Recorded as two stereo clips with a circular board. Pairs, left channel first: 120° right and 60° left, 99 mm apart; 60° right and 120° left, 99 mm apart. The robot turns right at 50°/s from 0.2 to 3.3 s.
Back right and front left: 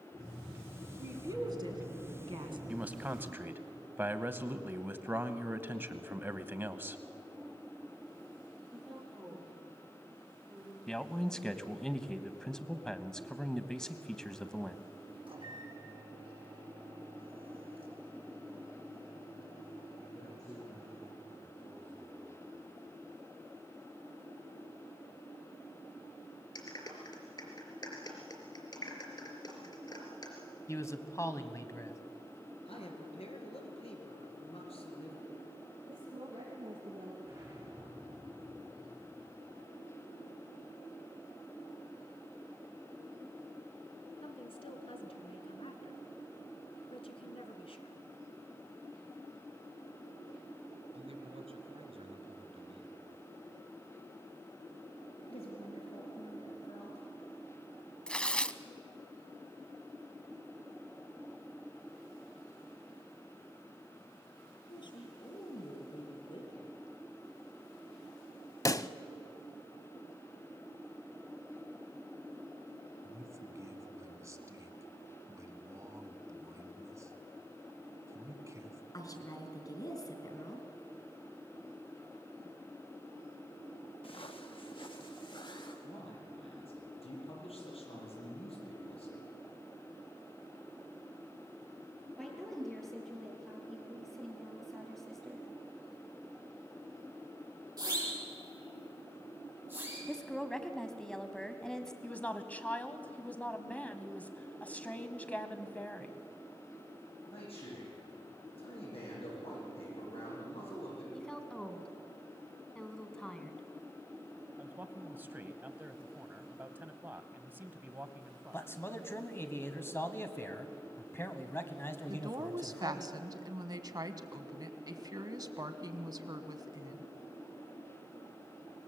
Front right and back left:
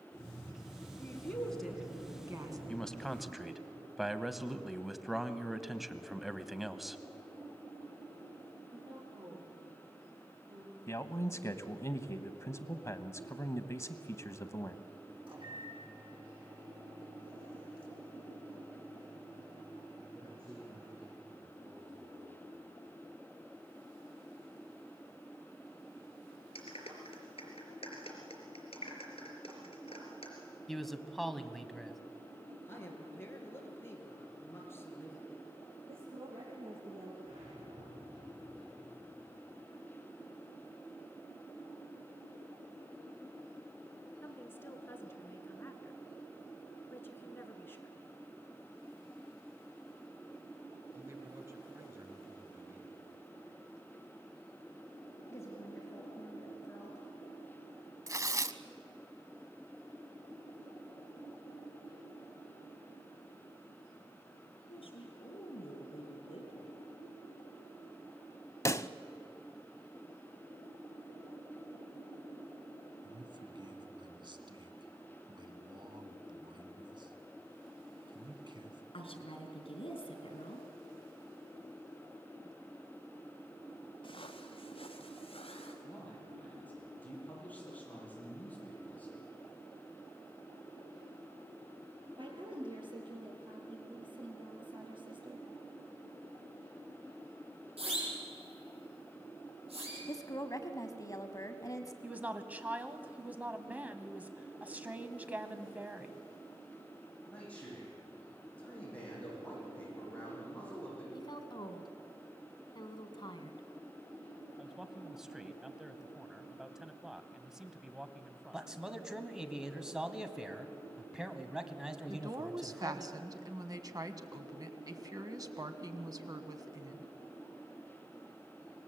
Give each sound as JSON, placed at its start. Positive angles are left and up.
{"t": 1.0, "sound": "a woman speaking", "azimuth_deg": 0, "distance_m": 2.5}
{"t": 2.7, "sound": "a man speaking", "azimuth_deg": 5, "distance_m": 1.0}
{"t": 8.7, "sound": "a woman speaking", "azimuth_deg": 150, "distance_m": 5.5}
{"t": 10.9, "sound": "a man speaking", "azimuth_deg": -45, "distance_m": 1.0}
{"t": 15.3, "sound": "a microwave", "azimuth_deg": 90, "distance_m": 7.0}
{"t": 20.1, "sound": "a man speaking", "azimuth_deg": -170, "distance_m": 6.5}
{"t": 26.6, "sound": "a clap", "azimuth_deg": -75, "distance_m": 3.5}
{"t": 30.7, "sound": "a man speaking", "azimuth_deg": -150, "distance_m": 1.2}
{"t": 32.6, "sound": "a man speaking", "azimuth_deg": -125, "distance_m": 4.5}
{"t": 35.9, "sound": "a woman speaking", "azimuth_deg": 105, "distance_m": 5.0}
{"t": 37.2, "sound": "a whoosh", "azimuth_deg": 125, "distance_m": 6.5}
{"t": 44.2, "sound": "a woman speaking", "azimuth_deg": -125, "distance_m": 2.0}
{"t": 50.9, "sound": "a man speaking", "azimuth_deg": 60, "distance_m": 3.0}
{"t": 55.3, "sound": "a woman speaking", "azimuth_deg": -120, "distance_m": 4.0}
{"t": 58.1, "sound": "tearing paper", "azimuth_deg": 165, "distance_m": 0.7}
{"t": 64.7, "sound": "a woman speaking", "azimuth_deg": -85, "distance_m": 5.5}
{"t": 68.7, "sound": "a pop", "azimuth_deg": -100, "distance_m": 0.5}
{"t": 73.0, "sound": "a man speaking", "azimuth_deg": 110, "distance_m": 1.9}
{"t": 78.9, "sound": "a woman speaking", "azimuth_deg": -75, "distance_m": 3.0}
{"t": 84.0, "sound": "footsteps", "azimuth_deg": -95, "distance_m": 2.5}
{"t": 85.8, "sound": "a man speaking", "azimuth_deg": -135, "distance_m": 7.0}
{"t": 92.2, "sound": "a woman speaking", "azimuth_deg": 155, "distance_m": 5.0}
{"t": 97.8, "sound": "a siren", "azimuth_deg": 110, "distance_m": 6.5}
{"t": 100.1, "sound": "a woman speaking", "azimuth_deg": -40, "distance_m": 1.5}
{"t": 102.0, "sound": "a woman speaking", "azimuth_deg": 180, "distance_m": 1.3}
{"t": 107.3, "sound": "a man speaking", "azimuth_deg": -135, "distance_m": 9.5}
{"t": 111.1, "sound": "a woman speaking", "azimuth_deg": -40, "distance_m": 1.7}
{"t": 114.6, "sound": "a man speaking", "azimuth_deg": 50, "distance_m": 1.0}
{"t": 118.5, "sound": "a man speaking", "azimuth_deg": -165, "distance_m": 1.4}
{"t": 122.1, "sound": "a woman speaking", "azimuth_deg": 90, "distance_m": 1.4}